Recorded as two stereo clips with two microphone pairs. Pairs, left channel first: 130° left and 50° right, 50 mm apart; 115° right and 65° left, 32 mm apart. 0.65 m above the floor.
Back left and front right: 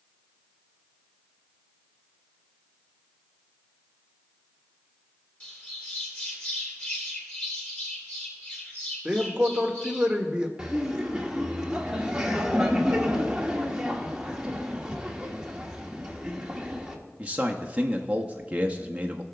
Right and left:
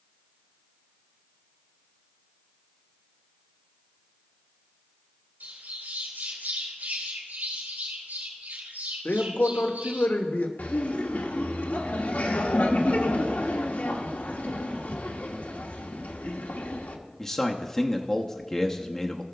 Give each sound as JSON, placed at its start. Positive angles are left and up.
{"t": 5.4, "sound": "a bird", "azimuth_deg": 70, "distance_m": 3.0}
{"t": 9.1, "sound": "a man speaking", "azimuth_deg": -125, "distance_m": 1.4}
{"t": 10.6, "sound": "laughter", "azimuth_deg": -125, "distance_m": 1.7}
{"t": 17.2, "sound": "a man speaking", "azimuth_deg": -65, "distance_m": 0.8}